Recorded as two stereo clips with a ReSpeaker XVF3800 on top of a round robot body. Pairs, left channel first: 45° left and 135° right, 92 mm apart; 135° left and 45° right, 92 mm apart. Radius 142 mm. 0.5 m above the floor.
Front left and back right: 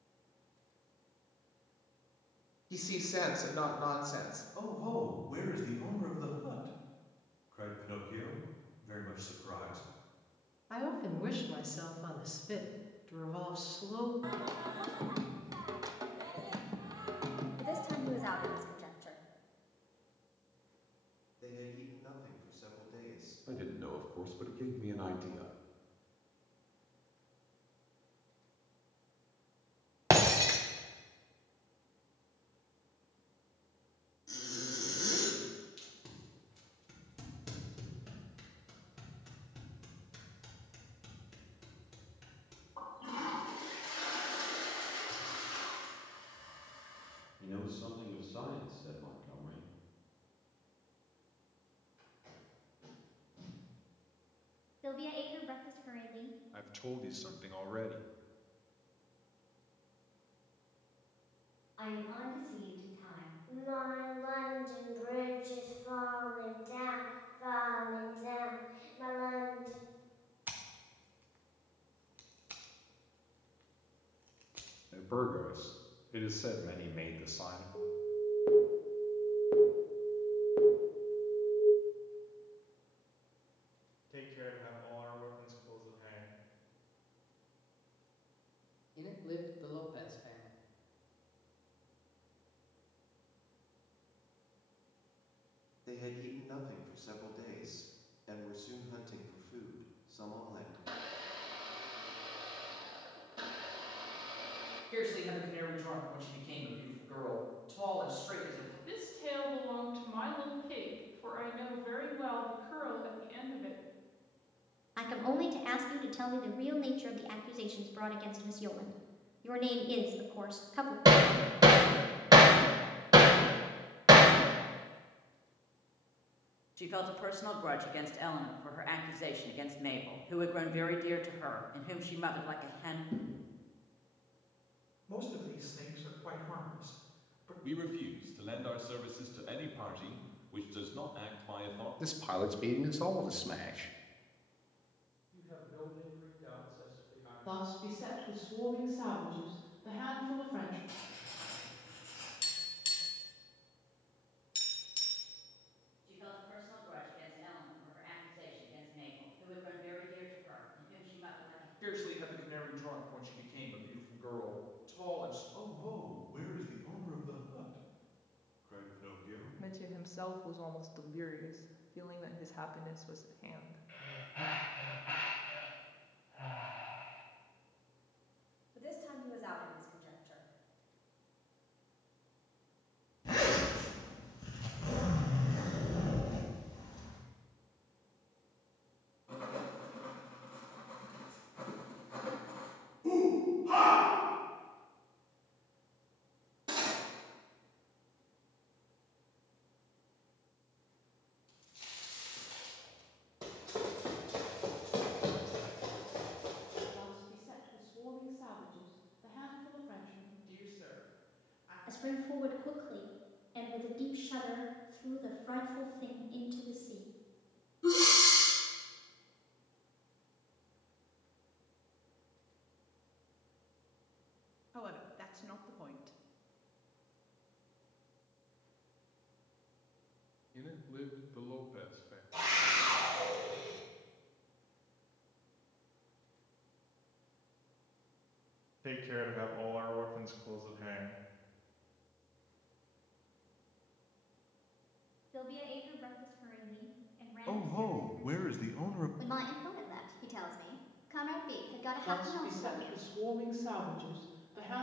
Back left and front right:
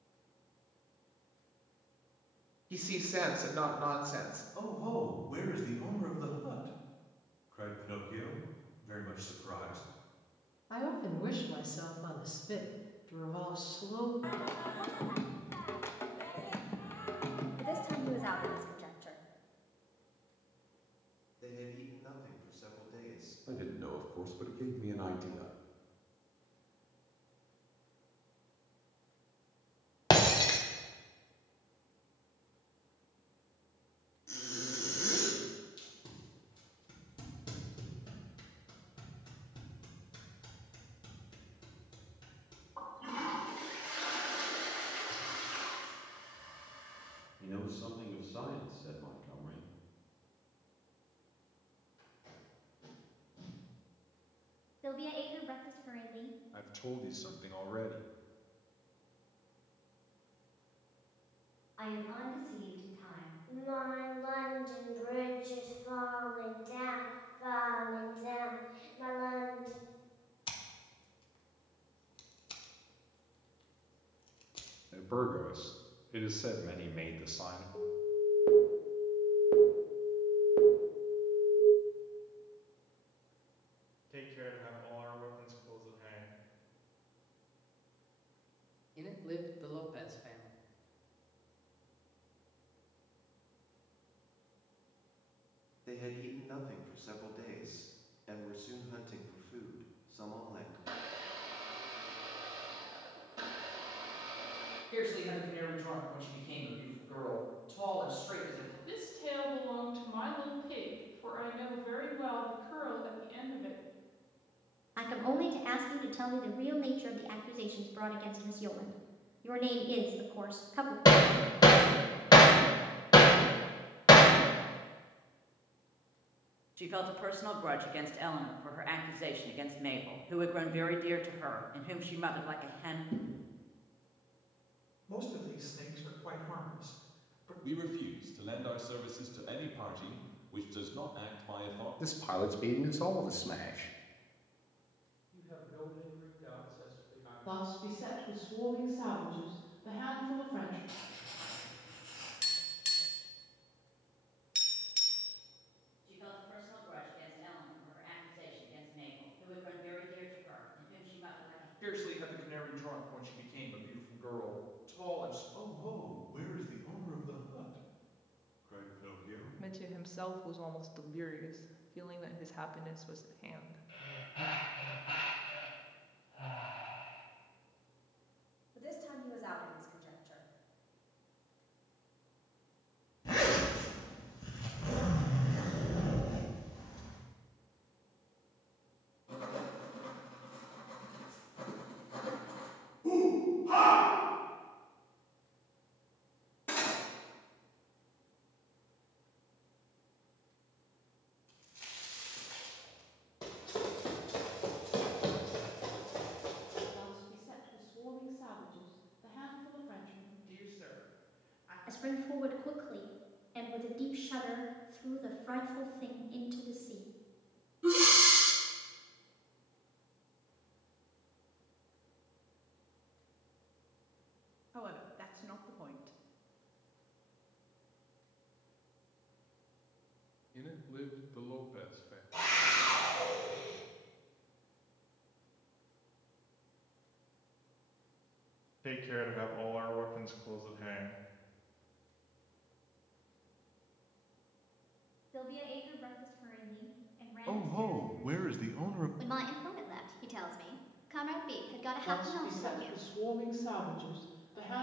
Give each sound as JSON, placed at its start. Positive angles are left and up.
{"t": 2.7, "sound": "a woman speaking", "azimuth_deg": 20, "distance_m": 1.2}
{"t": 4.5, "sound": "a man speaking", "azimuth_deg": 90, "distance_m": 2.0}
{"t": 10.7, "sound": "a woman speaking", "azimuth_deg": 130, "distance_m": 1.4}
{"t": 14.2, "sound": "singing", "azimuth_deg": -170, "distance_m": 0.5}
{"t": 17.6, "sound": "a woman speaking", "azimuth_deg": 85, "distance_m": 0.9}
{"t": 21.4, "sound": "a man speaking", "azimuth_deg": 95, "distance_m": 2.0}
{"t": 23.5, "sound": "a man speaking", "azimuth_deg": -80, "distance_m": 1.2}
{"t": 30.1, "sound": "breaking glass", "azimuth_deg": 170, "distance_m": 0.7}
{"t": 34.3, "sound": "a zipper", "azimuth_deg": 85, "distance_m": 1.2}
{"t": 35.8, "sound": "tape being pulled", "azimuth_deg": 135, "distance_m": 1.8}
{"t": 42.8, "sound": "a toilet flushing", "azimuth_deg": 65, "distance_m": 3.0}
{"t": 47.4, "sound": "a man speaking", "azimuth_deg": 80, "distance_m": 2.5}
{"t": 52.0, "sound": "tape being pulled", "azimuth_deg": 160, "distance_m": 3.0}
{"t": 54.8, "sound": "a woman speaking", "azimuth_deg": 100, "distance_m": 1.3}
{"t": 56.5, "sound": "a man speaking", "azimuth_deg": 140, "distance_m": 0.8}
{"t": 61.8, "sound": "a woman speaking", "azimuth_deg": 80, "distance_m": 3.0}
{"t": 63.5, "sound": "singing", "azimuth_deg": 110, "distance_m": 1.7}
{"t": 70.5, "sound": "scissors", "azimuth_deg": 155, "distance_m": 0.5}
{"t": 74.9, "sound": "a man speaking", "azimuth_deg": 25, "distance_m": 0.8}
{"t": 77.8, "sound": "an alarm", "azimuth_deg": 90, "distance_m": 1.0}
{"t": 84.1, "sound": "a man speaking", "azimuth_deg": 30, "distance_m": 1.1}
{"t": 89.0, "sound": "a man speaking", "azimuth_deg": 45, "distance_m": 1.0}
{"t": 95.9, "sound": "a man speaking", "azimuth_deg": 70, "distance_m": 1.6}
{"t": 100.7, "sound": "a blender", "azimuth_deg": -95, "distance_m": 0.7}
{"t": 104.9, "sound": "a man speaking", "azimuth_deg": 135, "distance_m": 3.0}
{"t": 108.8, "sound": "a woman speaking", "azimuth_deg": 120, "distance_m": 2.0}
{"t": 115.0, "sound": "a woman speaking", "azimuth_deg": -65, "distance_m": 1.2}
{"t": 121.0, "sound": "hammering", "azimuth_deg": 180, "distance_m": 0.5}
{"t": 126.8, "sound": "a woman speaking", "azimuth_deg": 5, "distance_m": 0.8}
{"t": 133.1, "sound": "a thud", "azimuth_deg": 125, "distance_m": 1.2}
{"t": 135.1, "sound": "a man speaking", "azimuth_deg": 110, "distance_m": 2.5}
{"t": 137.6, "sound": "a man speaking", "azimuth_deg": -70, "distance_m": 1.1}
{"t": 142.0, "sound": "a man speaking", "azimuth_deg": 150, "distance_m": 0.7}
{"t": 145.3, "sound": "a woman speaking", "azimuth_deg": 100, "distance_m": 2.0}
{"t": 147.4, "sound": "a woman speaking", "azimuth_deg": 125, "distance_m": 2.0}
{"t": 150.9, "sound": "writing", "azimuth_deg": 105, "distance_m": 2.0}
{"t": 152.4, "sound": "tapping", "azimuth_deg": 35, "distance_m": 1.2}
{"t": 156.1, "sound": "a woman speaking", "azimuth_deg": 160, "distance_m": 2.5}
{"t": 161.8, "sound": "a man speaking", "azimuth_deg": 85, "distance_m": 1.9}
{"t": 165.5, "sound": "a man speaking", "azimuth_deg": 115, "distance_m": 1.9}
{"t": 169.6, "sound": "a woman speaking", "azimuth_deg": 60, "distance_m": 0.7}
{"t": 173.9, "sound": "breathing", "azimuth_deg": 120, "distance_m": 0.9}
{"t": 178.8, "sound": "a woman speaking", "azimuth_deg": 105, "distance_m": 1.9}
{"t": 183.2, "sound": "a zipper", "azimuth_deg": 90, "distance_m": 0.5}
{"t": 189.3, "sound": "writing", "azimuth_deg": 120, "distance_m": 1.4}
{"t": 193.0, "sound": "a shout", "azimuth_deg": 135, "distance_m": 3.0}
{"t": 196.7, "sound": "cutlery clinking", "azimuth_deg": -160, "distance_m": 0.9}
{"t": 201.5, "sound": "a crack", "azimuth_deg": 70, "distance_m": 2.0}
{"t": 203.4, "sound": "running footsteps", "azimuth_deg": 180, "distance_m": 1.6}
{"t": 206.9, "sound": "a woman speaking", "azimuth_deg": 105, "distance_m": 1.1}
{"t": 210.5, "sound": "a woman speaking", "azimuth_deg": 65, "distance_m": 2.5}
{"t": 211.9, "sound": "a woman speaking", "azimuth_deg": 50, "distance_m": 2.5}
{"t": 217.8, "sound": "breathing", "azimuth_deg": 25, "distance_m": 1.7}
{"t": 224.7, "sound": "a woman speaking", "azimuth_deg": -65, "distance_m": 0.9}
{"t": 230.5, "sound": "a man speaking", "azimuth_deg": 90, "distance_m": 1.0}
{"t": 232.3, "sound": "a scream", "azimuth_deg": 180, "distance_m": 1.6}
{"t": 238.8, "sound": "a man speaking", "azimuth_deg": -165, "distance_m": 0.8}
{"t": 245.3, "sound": "a woman speaking", "azimuth_deg": 100, "distance_m": 1.4}
{"t": 247.5, "sound": "a man speaking", "azimuth_deg": 10, "distance_m": 0.7}
{"t": 249.2, "sound": "a woman speaking", "azimuth_deg": 35, "distance_m": 1.1}
{"t": 252.1, "sound": "a woman speaking", "azimuth_deg": 170, "distance_m": 1.6}